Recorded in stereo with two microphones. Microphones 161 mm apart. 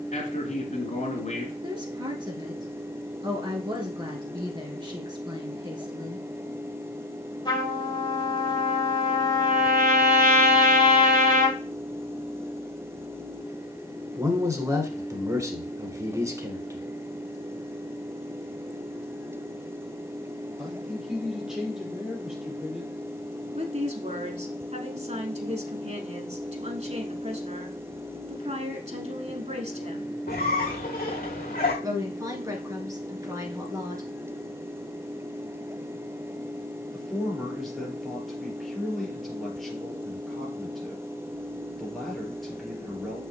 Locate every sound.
0.1 s a man speaking: 50° left (ahead or behind), 2.5 m
1.6 s a woman speaking: 30° right (ahead or behind), 2.5 m
7.5 s a trumpet: 25° left (ahead or behind), 4.5 m
14.2 s a man speaking: 20° right (ahead or behind), 1.5 m
20.6 s a man speaking: 5° right (ahead or behind), 4 m
23.6 s a woman speaking: 45° right (ahead or behind), 1.5 m
30.3 s a squeak: 70° left (ahead or behind), 2.5 m
31.8 s a woman speaking: 20° right (ahead or behind), 2.0 m
36.9 s a man speaking: centre (ahead or behind), 4 m